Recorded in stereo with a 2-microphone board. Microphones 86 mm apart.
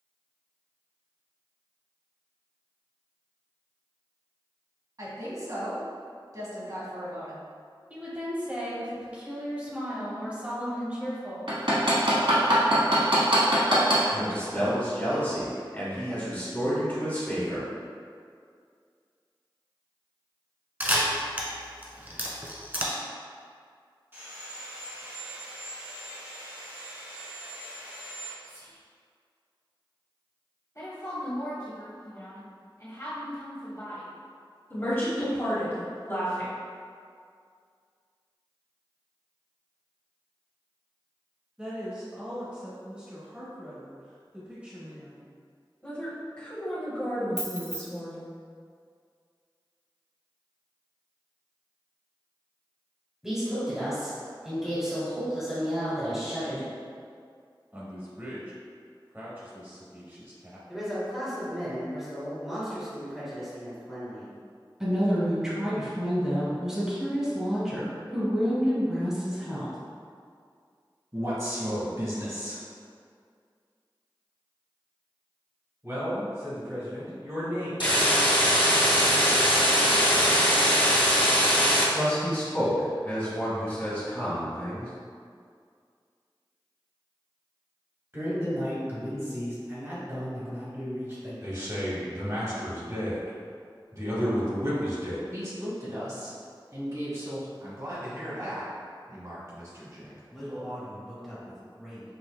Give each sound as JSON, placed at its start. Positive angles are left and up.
{"t": 5.0, "sound": "a woman speaking", "side_deg": -50, "distance_m": 1.8}
{"t": 7.9, "sound": "a woman speaking", "side_deg": -20, "distance_m": 1.0}
{"t": 11.5, "sound": "hammering", "side_deg": -70, "distance_m": 1.0}
{"t": 14.1, "sound": "a man speaking", "side_deg": 25, "distance_m": 1.6}
{"t": 20.8, "sound": "a camera shutter", "side_deg": -20, "distance_m": 0.8}
{"t": 24.1, "sound": "sawing", "side_deg": -30, "distance_m": 1.4}
{"t": 28.4, "sound": "whispering", "side_deg": 30, "distance_m": 1.6}
{"t": 30.8, "sound": "a woman speaking", "side_deg": 40, "distance_m": 1.7}
{"t": 34.7, "sound": "a woman speaking", "side_deg": 30, "distance_m": 1.6}
{"t": 41.6, "sound": "a woman speaking", "side_deg": -15, "distance_m": 0.9}
{"t": 45.8, "sound": "a woman speaking", "side_deg": 20, "distance_m": 1.1}
{"t": 47.4, "sound": "keys jangling", "side_deg": -45, "distance_m": 1.2}
{"t": 53.2, "sound": "a woman speaking", "side_deg": -5, "distance_m": 1.5}
{"t": 57.7, "sound": "a man speaking", "side_deg": -25, "distance_m": 0.9}
{"t": 60.7, "sound": "a man speaking", "side_deg": -5, "distance_m": 1.2}
{"t": 64.8, "sound": "a woman speaking", "side_deg": -5, "distance_m": 1.2}
{"t": 71.1, "sound": "a man speaking", "side_deg": -40, "distance_m": 1.9}
{"t": 75.8, "sound": "a man speaking", "side_deg": -35, "distance_m": 1.7}
{"t": 77.8, "sound": "a hiss", "side_deg": 75, "distance_m": 1.5}
{"t": 82.0, "sound": "a man speaking", "side_deg": 25, "distance_m": 1.5}
{"t": 88.1, "sound": "a man speaking", "side_deg": -30, "distance_m": 1.4}
{"t": 91.4, "sound": "a man speaking", "side_deg": -40, "distance_m": 1.6}
{"t": 95.3, "sound": "a woman speaking", "side_deg": -45, "distance_m": 2.0}
{"t": 97.6, "sound": "a man speaking", "side_deg": -40, "distance_m": 1.7}
{"t": 100.3, "sound": "a man speaking", "side_deg": 0, "distance_m": 1.0}